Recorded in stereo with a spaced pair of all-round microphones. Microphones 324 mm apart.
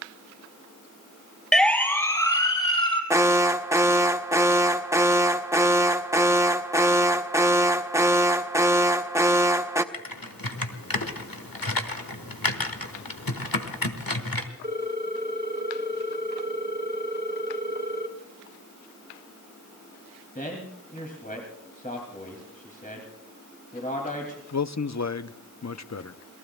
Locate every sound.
1.5 s a siren: centre (ahead or behind), 2.5 m; by 3.0 s 15° left (ahead or behind), 3.5 m
3.1 s an alarm: 10° right (ahead or behind), 0.8 m
9.9 s typing on a keyboard: 85° left, 1.4 m
14.6 s a ringtone: 25° right (ahead or behind), 2 m
20.4 s a man speaking: 25° left (ahead or behind), 2.5 m
24.5 s a man speaking: 50° left (ahead or behind), 0.6 m